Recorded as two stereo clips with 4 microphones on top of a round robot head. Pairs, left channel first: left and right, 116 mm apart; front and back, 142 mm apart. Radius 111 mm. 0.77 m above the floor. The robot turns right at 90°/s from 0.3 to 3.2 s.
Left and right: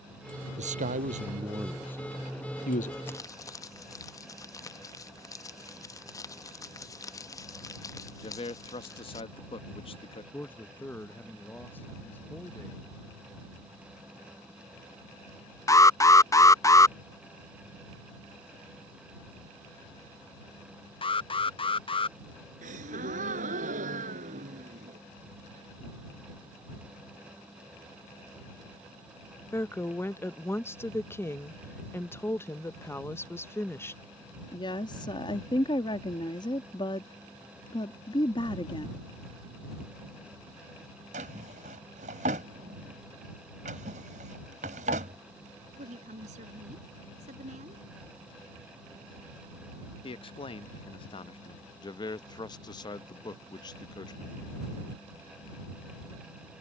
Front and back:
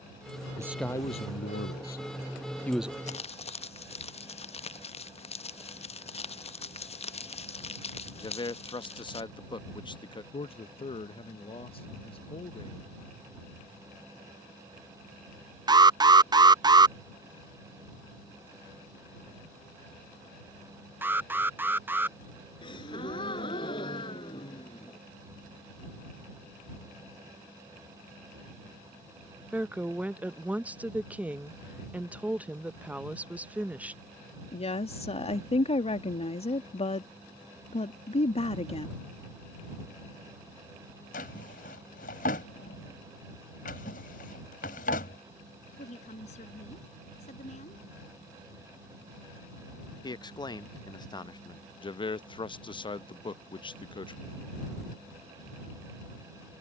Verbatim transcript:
The sky was enormous. He was Javert thrust aside the book which the George the Third, having lost on his holyday. Ferko went at once to the king and told him the palace was finished. Yes, I think I recognize it, but, but be bad again. Have you come to serve me? Said the man. He explained in astonishment. Javert thrust aside the book which the coachman.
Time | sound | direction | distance
0.6 | a man speaking | 110° right | ?
3.1 | crumpling | 20° left | ?
8.2 | a man speaking | 55° left | ?
10.3 | a man speaking | 25° left | ?
15.7 | an alarm | 135° left | ?
21.0 | an alarm | 105° left | ?
22.6 | a gasp | 65° right | ?
29.5 | a woman speaking | 115° left | ?
34.5 | a woman speaking | 40° left | ?
41.1 | a drawer | 45° right | ?
45.8 | a woman speaking | 55° right | ?
50.0 | a man speaking | 55° left | ?
51.8 | a man speaking | 50° left | ?